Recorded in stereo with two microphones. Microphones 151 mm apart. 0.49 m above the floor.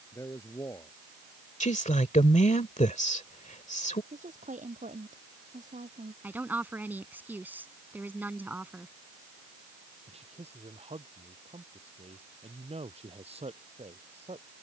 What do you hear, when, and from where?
0.1 s a man speaking: 20° left (ahead or behind)
1.6 s a woman speaking: 50° left (ahead or behind)
4.1 s a woman speaking: 50° right (ahead or behind)
6.2 s a woman speaking: 10° right (ahead or behind)
10.1 s a man speaking: 40° right (ahead or behind)